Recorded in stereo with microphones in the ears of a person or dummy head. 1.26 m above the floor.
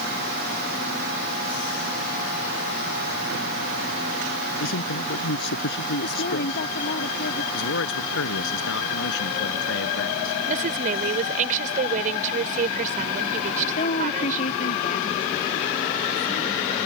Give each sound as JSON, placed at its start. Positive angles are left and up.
{"t": 4.6, "sound": "a man speaking", "side_deg": 70}
{"t": 6.0, "sound": "a woman speaking", "side_deg": 60}
{"t": 7.5, "sound": "a man speaking", "side_deg": 70}
{"t": 10.5, "sound": "a woman speaking", "side_deg": -50}
{"t": 13.8, "sound": "a woman speaking", "side_deg": 40}